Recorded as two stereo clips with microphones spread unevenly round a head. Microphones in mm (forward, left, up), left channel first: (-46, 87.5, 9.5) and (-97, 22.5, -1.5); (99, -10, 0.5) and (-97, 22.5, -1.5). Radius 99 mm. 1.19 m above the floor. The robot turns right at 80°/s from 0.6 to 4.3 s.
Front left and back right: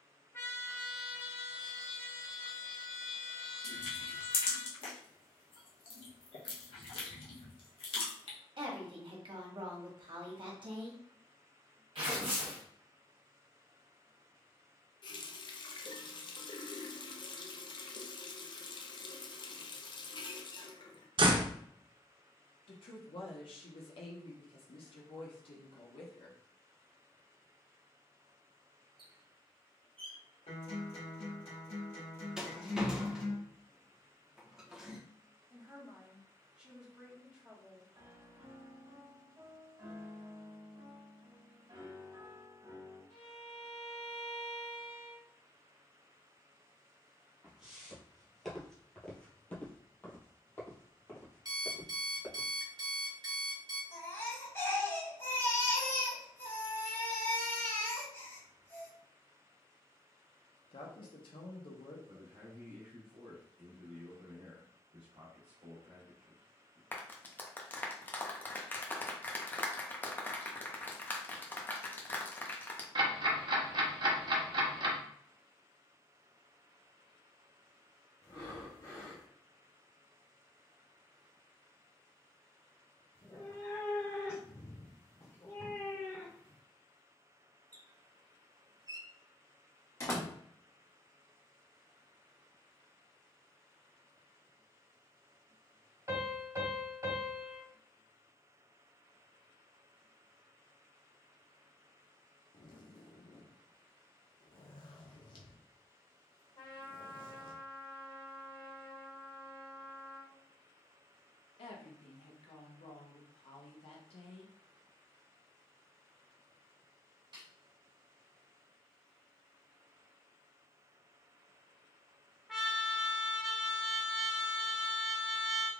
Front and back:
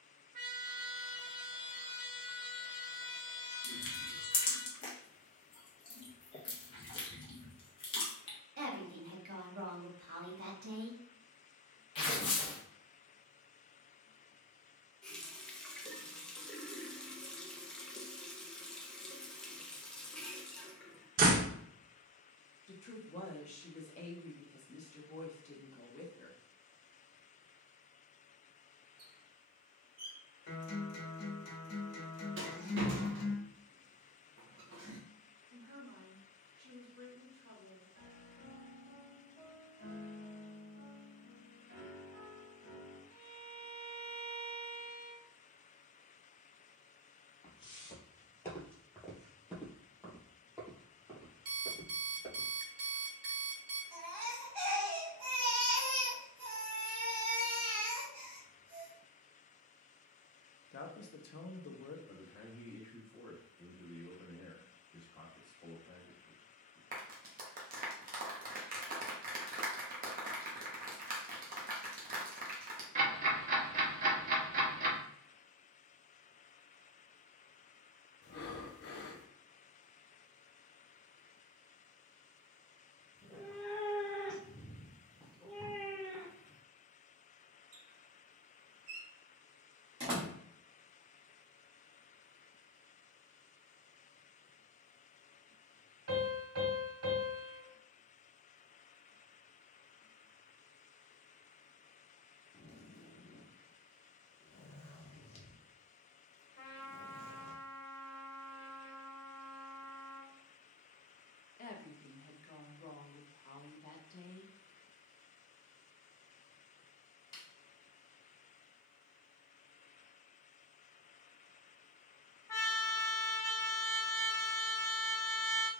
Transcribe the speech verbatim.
Everything had gone wrong with Polly that day. The truth was, she was angry because Mister Boyce didn't go with her. In her mind, she was bringing trouble. That was the tone of the word. By the time he issued forth into the open air, his pockets full of packages. Everything had gone wrong with Polly that day.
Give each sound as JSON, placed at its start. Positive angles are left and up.
{"t": 0.3, "sound": "a trumpet", "azimuth_deg": 115, "distance_m": 1.5}
{"t": 3.6, "sound": "crushing", "azimuth_deg": 5, "distance_m": 1.2}
{"t": 8.6, "sound": "a woman speaking", "azimuth_deg": -145, "distance_m": 1.2}
{"t": 11.9, "sound": "tearing paper", "azimuth_deg": -75, "distance_m": 0.9}
{"t": 15.0, "sound": "a running tap", "azimuth_deg": 75, "distance_m": 0.7}
{"t": 21.2, "sound": "a door slam", "azimuth_deg": -145, "distance_m": 0.6}
{"t": 22.7, "sound": "a woman speaking", "azimuth_deg": 45, "distance_m": 0.8}
{"t": 29.0, "sound": "a squeak", "azimuth_deg": -140, "distance_m": 1.2}
{"t": 30.5, "sound": "a guitar", "azimuth_deg": 25, "distance_m": 1.5}
{"t": 32.4, "sound": "a rattle", "azimuth_deg": 145, "distance_m": 1.2}
{"t": 35.5, "sound": "a woman speaking", "azimuth_deg": 155, "distance_m": 1.7}
{"t": 38.0, "sound": "a piano", "azimuth_deg": -165, "distance_m": 1.6}
{"t": 43.1, "sound": "a violin", "azimuth_deg": 55, "distance_m": 1.5}
{"t": 47.4, "sound": "footsteps", "azimuth_deg": -45, "distance_m": 1.4}
{"t": 51.5, "sound": "an alarm clock", "azimuth_deg": -170, "distance_m": 1.7}
{"t": 53.9, "sound": "a baby crying", "azimuth_deg": 110, "distance_m": 2.0}
{"t": 60.7, "sound": "a man speaking", "azimuth_deg": 20, "distance_m": 0.7}
{"t": 62.1, "sound": "a man speaking", "azimuth_deg": -80, "distance_m": 0.9}
{"t": 66.9, "sound": "a clap", "azimuth_deg": 120, "distance_m": 0.9}
{"t": 73.0, "sound": "ticking", "azimuth_deg": -145, "distance_m": 0.9}
{"t": 78.2, "sound": "breathing", "azimuth_deg": -5, "distance_m": 0.6}
{"t": 83.2, "sound": "a cat meowing", "azimuth_deg": 75, "distance_m": 1.1}
{"t": 87.7, "sound": "a squeak", "azimuth_deg": -175, "distance_m": 0.6}
{"t": 90.0, "sound": "a door slam", "azimuth_deg": 105, "distance_m": 1.5}
{"t": 96.1, "sound": "a piano", "azimuth_deg": 180, "distance_m": 2.0}
{"t": 102.5, "sound": "a zipper", "azimuth_deg": 45, "distance_m": 0.8}
{"t": 106.5, "sound": "a trumpet", "azimuth_deg": 25, "distance_m": 1.6}
{"t": 111.6, "sound": "a woman speaking", "azimuth_deg": 40, "distance_m": 0.8}
{"t": 117.3, "sound": "a snare drum", "azimuth_deg": -80, "distance_m": 1.0}
{"t": 122.5, "sound": "a trumpet", "azimuth_deg": -65, "distance_m": 0.6}